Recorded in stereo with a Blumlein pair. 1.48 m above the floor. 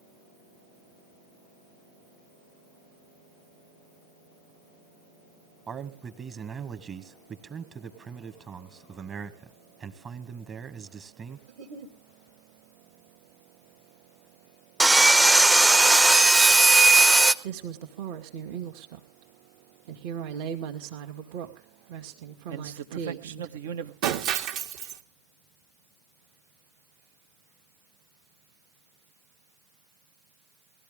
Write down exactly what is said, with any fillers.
Armed with these analogies, we turn to the primitive tongues of America and find them there as distinct This was the forest near Ingolstadt, and here I lay by the side of a brook, resting from my fatigue. It's the perfection of the universe.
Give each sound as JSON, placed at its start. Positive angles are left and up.
{"t": 5.7, "sound": "a man speaking", "azimuth_deg": -25, "distance_m": 1.7}
{"t": 11.5, "sound": "a giggle", "azimuth_deg": -50, "distance_m": 2.5}
{"t": 14.8, "sound": "sawing", "azimuth_deg": -10, "distance_m": 0.9}
{"t": 17.4, "sound": "a woman speaking", "azimuth_deg": -45, "distance_m": 2.0}
{"t": 22.5, "sound": "a man speaking", "azimuth_deg": -55, "distance_m": 1.5}
{"t": 24.0, "sound": "breaking glass", "azimuth_deg": -45, "distance_m": 2.0}